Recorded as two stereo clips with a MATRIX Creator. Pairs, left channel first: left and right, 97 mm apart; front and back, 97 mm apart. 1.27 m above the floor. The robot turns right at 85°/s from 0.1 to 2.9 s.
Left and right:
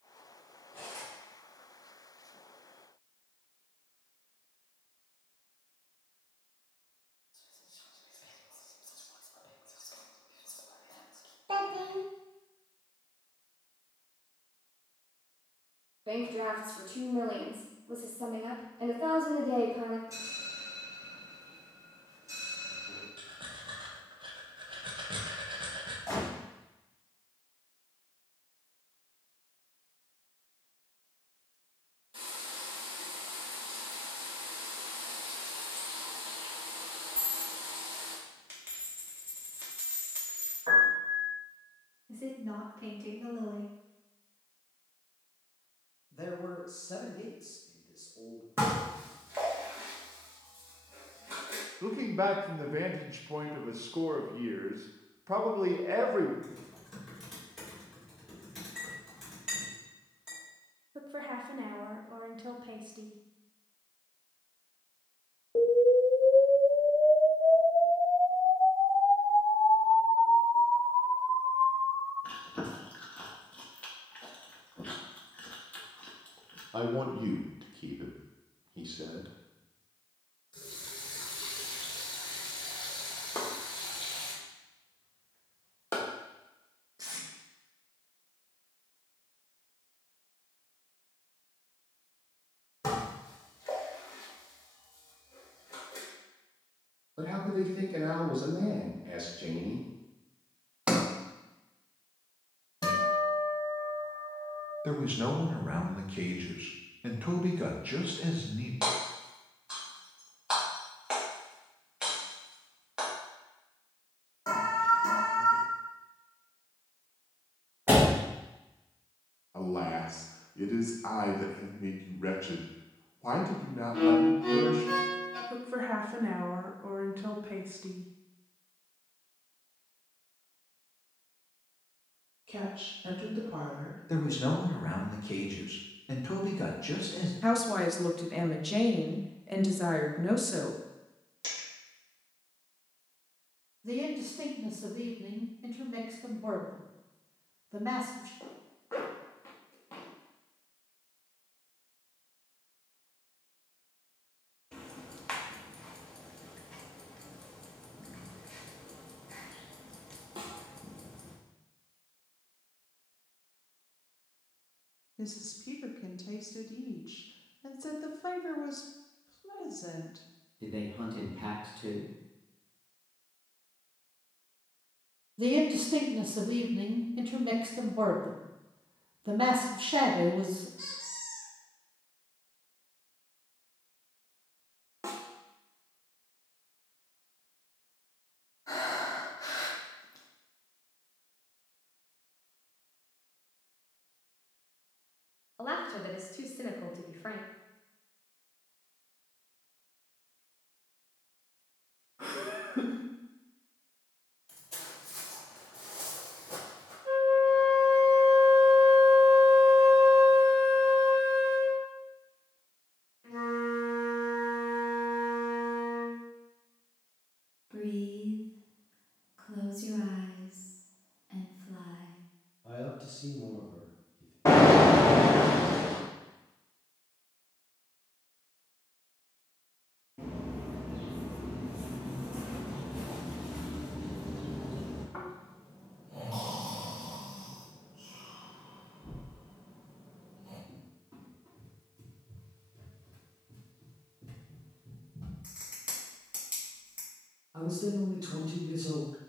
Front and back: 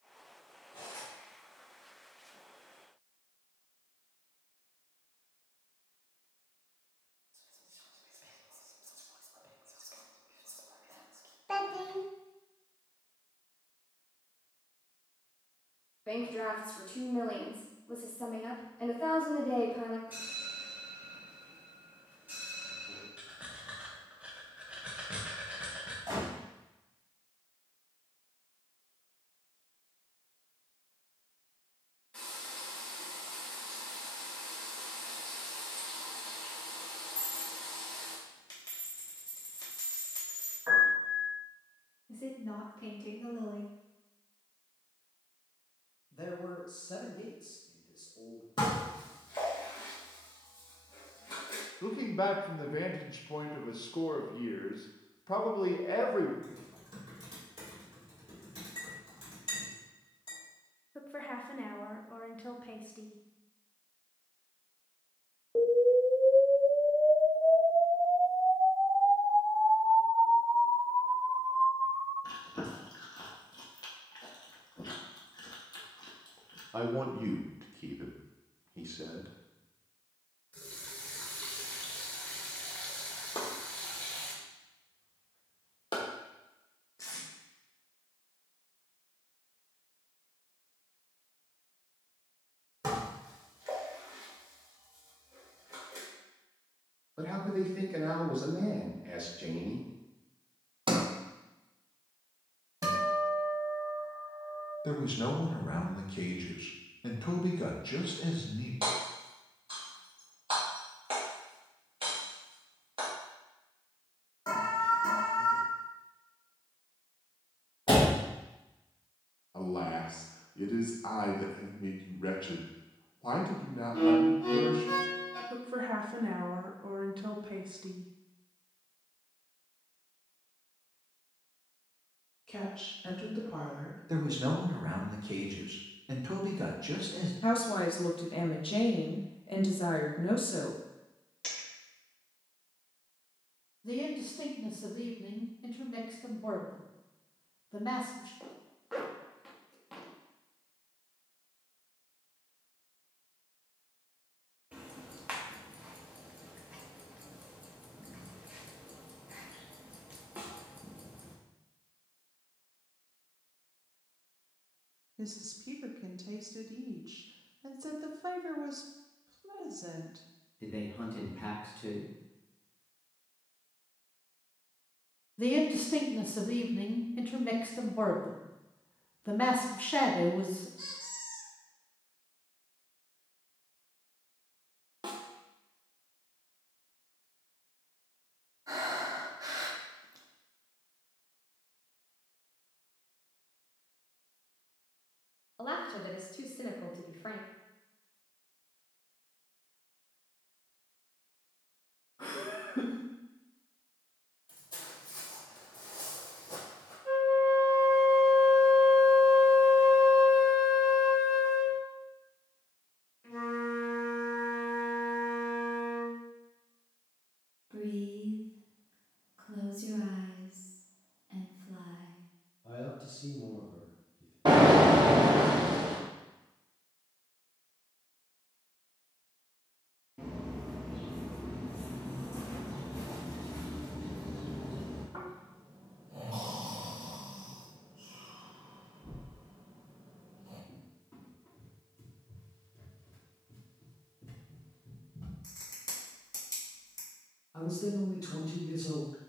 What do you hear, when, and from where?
0.7 s cutlery clinking: 25° left, 1.7 m; by 1.1 s 55° left, 1.7 m
7.3 s whispering: 125° left, 0.7 m
11.5 s a child speaking: 95° right, 0.6 m
16.1 s a woman speaking: 75° right, 1.5 m
20.1 s a bell: 115° right, 0.7 m
23.2 s breathing: 105° right, 0.6 m
26.1 s a gunshot: 145° left, 1.6 m
32.1 s frying: 75° right, 1.4 m
37.2 s a dropped coin: 30° right, 1.1 m
40.7 s a piano: 120° right, 1.6 m
42.1 s a woman speaking: 35° right, 1.8 m
46.1 s a man speaking: 40° left, 1.1 m
48.6 s dishes clattering: 30° right, 1.6 m
51.8 s a man speaking: 35° right, 0.6 m
56.4 s typing on a keyboard: 175° left, 2 m
58.8 s a clink: 10° right, 2 m
61.0 s a woman speaking: 70° right, 0.6 m
65.5 s an explosion: 90° left, 0.9 m
72.2 s chewing: 20° left, 0.9 m
76.7 s a man speaking: 120° right, 0.6 m
80.5 s a running tap: 70° left, 0.8 m
83.3 s chopping: 25° left, 1.0 m
87.0 s tape being pulled: 45° right, 0.8 m
92.8 s dishes clattering: 135° left, 1.0 m
97.2 s a man speaking: 105° right, 1.2 m
100.9 s a sliding door: 165° right, 0.5 m
102.8 s a guitar: 135° left, 1.2 m
104.8 s a man speaking: 20° right, 0.7 m
108.8 s hammering: 170° right, 1.5 m
114.5 s an alarm: 40° left, 0.9 m
117.9 s a door slam: 25° right, 1.3 m
119.5 s a man speaking: 30° left, 0.9 m
123.9 s a violin: straight ahead, 1.8 m
125.5 s a woman speaking: 155° right, 0.5 m
132.5 s a woman speaking: 80° right, 1.5 m
134.1 s a man speaking: 140° left, 0.9 m
137.4 s a woman speaking: straight ahead, 0.6 m
141.4 s a dropped coin: 75° right, 1.5 m
143.8 s a man speaking: 35° right, 1.1 m
148.4 s a zipper: 95° left, 0.7 m
154.7 s ticking: 150° left, 0.7 m
160.4 s a snare drum: 110° right, 0.8 m
165.2 s a woman speaking: 135° left, 0.5 m
170.6 s a man speaking: 65° right, 1.2 m
175.4 s a man speaking: 70° right, 0.5 m
180.8 s a squeak: 155° right, 1.5 m
185.0 s a snare drum: 145° right, 0.6 m
188.7 s breathing: 135° left, 0.6 m
195.6 s a woman speaking: 30° left, 0.8 m
202.2 s laughter: 35° right, 1.1 m
204.5 s footsteps: 10° left, 2 m; by 206.9 s 30° right, 2 m
207.1 s a flute: 125° right, 1.1 m
213.2 s a flute: 55° right, 1.8 m
217.7 s a woman speaking: 175° right, 1.5 m
222.6 s a man speaking: 10° left, 2 m
224.4 s an explosion: 145° left, 0.9 m
230.2 s footsteps: 125° right, 1.3 m; by 235.0 s 5° right, 2.5 m
235.1 s snoring: straight behind, 2 m
240.7 s a cupboard door: 50° right, 1.2 m
245.4 s a crack: 20° right, 1.8 m
247.5 s a man speaking: 45° right, 1.3 m